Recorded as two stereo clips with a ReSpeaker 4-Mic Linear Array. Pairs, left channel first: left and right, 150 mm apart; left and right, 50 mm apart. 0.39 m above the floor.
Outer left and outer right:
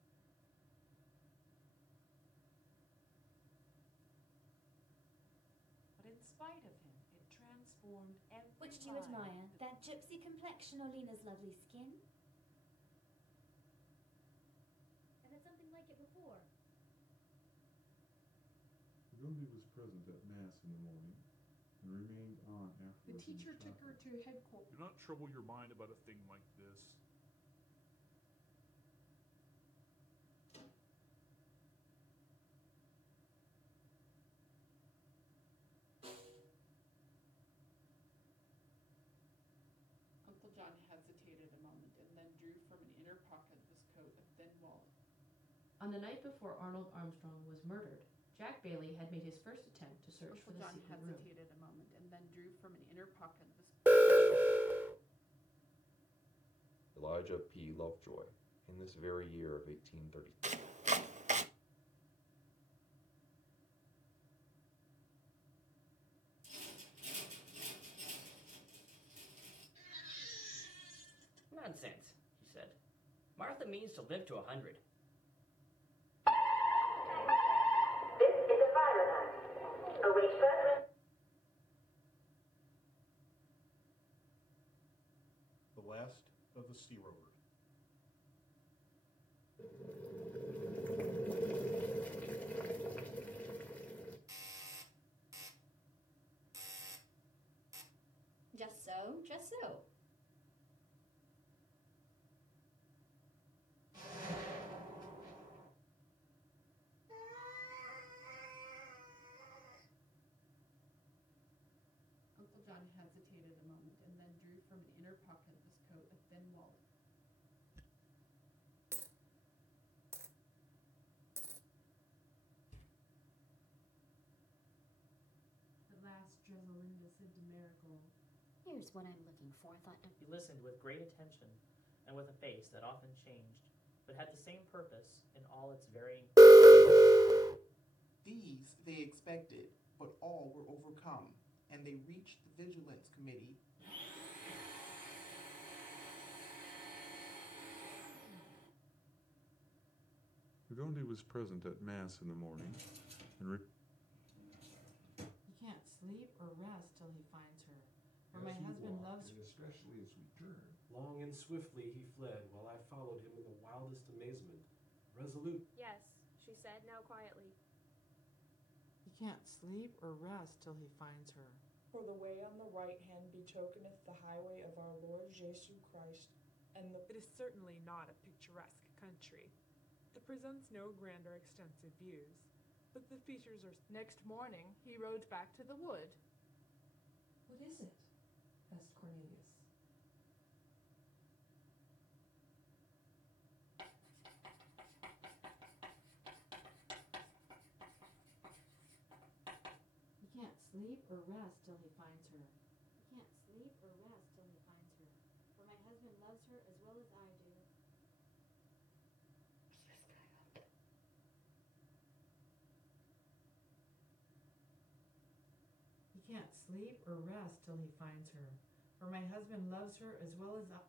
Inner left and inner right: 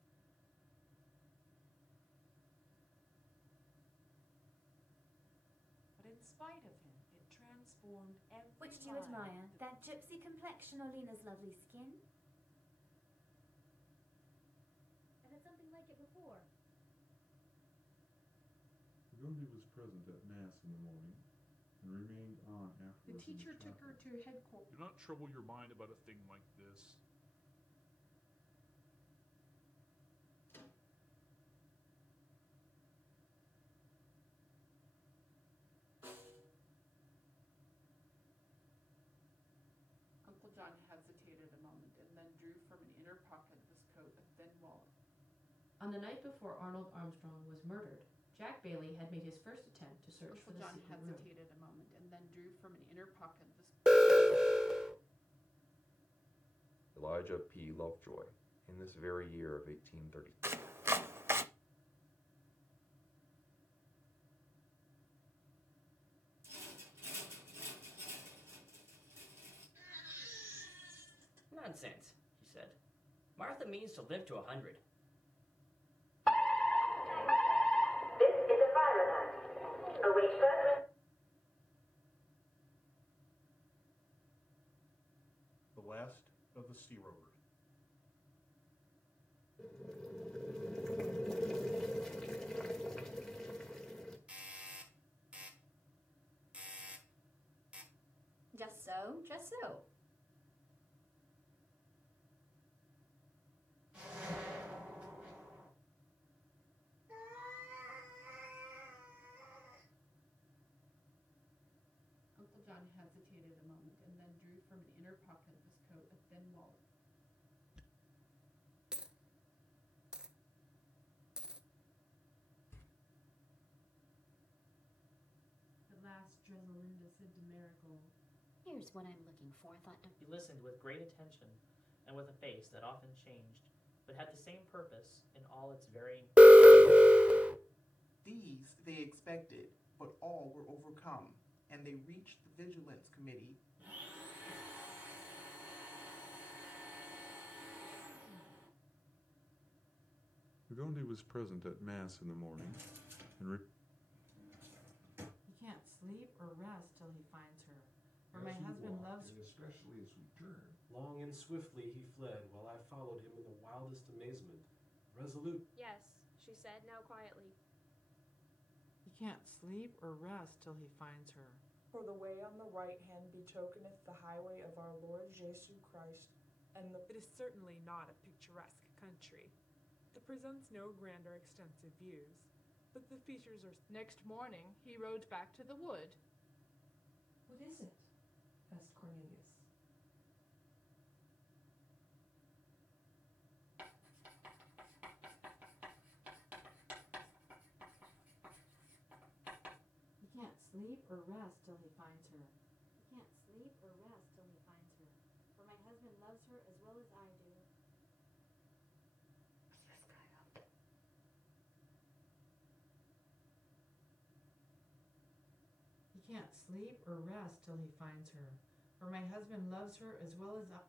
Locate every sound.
6.0 s a woman speaking: 5° left (ahead or behind), 3 m
8.6 s a woman speaking: 45° right (ahead or behind), 1.9 m
15.2 s a woman speaking: 40° right (ahead or behind), 6.5 m
19.1 s a man speaking: 25° right (ahead or behind), 6.5 m
23.1 s a woman speaking: 25° left (ahead or behind), 3.5 m
24.7 s a man speaking: 15° right (ahead or behind), 0.8 m
30.5 s a microwave: 45° left (ahead or behind), 3.5 m
36.0 s a snare drum: 40° right (ahead or behind), 3 m
40.2 s a woman speaking: 50° right (ahead or behind), 2.5 m
45.8 s a woman speaking: 5° right (ahead or behind), 2.5 m
50.3 s a woman speaking: 10° left (ahead or behind), 2.5 m
53.9 s an alarm: 10° right (ahead or behind), 0.8 m
57.0 s a man speaking: 40° left (ahead or behind), 1.2 m
60.4 s chopping: 55° right (ahead or behind), 0.5 m
66.4 s a rattle: 55° right (ahead or behind), 5 m
69.8 s a baby crying: 50° right (ahead or behind), 8 m
71.5 s a man speaking: 10° right (ahead or behind), 2.5 m
76.3 s a fire alarm: 5° left (ahead or behind), 2.0 m
85.8 s a man speaking: 35° left (ahead or behind), 1.2 m
89.6 s boiling: 10° left (ahead or behind), 1.7 m
94.3 s a doorbell: 25° right (ahead or behind), 1.4 m
98.5 s a woman speaking: 55° right (ahead or behind), 1.8 m
103.9 s a whoosh: 30° right (ahead or behind), 4.5 m
107.1 s a cat meowing: 35° right (ahead or behind), 5.5 m
112.3 s a woman speaking: 25° right (ahead or behind), 6 m
117.8 s a dropped coin: 15° right (ahead or behind), 0.7 m
122.7 s a door slam: 50° left (ahead or behind), 2.5 m
125.9 s a woman speaking: 25° right (ahead or behind), 6 m
128.7 s a woman speaking: 20° left (ahead or behind), 1.7 m
130.2 s a man speaking: 15° left (ahead or behind), 2.5 m
136.4 s an alarm: 25° right (ahead or behind), 0.6 m
138.2 s a woman speaking: 35° left (ahead or behind), 2 m
143.8 s a blender: 35° right (ahead or behind), 5.5 m
150.7 s a man speaking: centre (ahead or behind), 0.8 m
152.6 s a drawer: 45° right (ahead or behind), 4 m
155.5 s a woman speaking: 35° right (ahead or behind), 3 m
158.3 s a man speaking: 20° right (ahead or behind), 5.5 m
160.9 s a man speaking: 15° right (ahead or behind), 4.5 m
165.8 s a woman speaking: 15° right (ahead or behind), 1.0 m
169.1 s a woman speaking: 25° left (ahead or behind), 0.8 m
171.9 s a woman speaking: 55° right (ahead or behind), 2.0 m
177.1 s a woman speaking: 5° left (ahead or behind), 0.9 m
183.9 s a woman speaking: 15° left (ahead or behind), 0.8 m
187.5 s a woman speaking: 30° right (ahead or behind), 2.5 m
193.8 s writing: 35° right (ahead or behind), 5.5 m
200.2 s a woman speaking: 45° right (ahead or behind), 7 m
203.0 s a woman speaking: 40° right (ahead or behind), 8 m
209.7 s whispering: 60° right (ahead or behind), 4.5 m
216.1 s a woman speaking: 15° right (ahead or behind), 5 m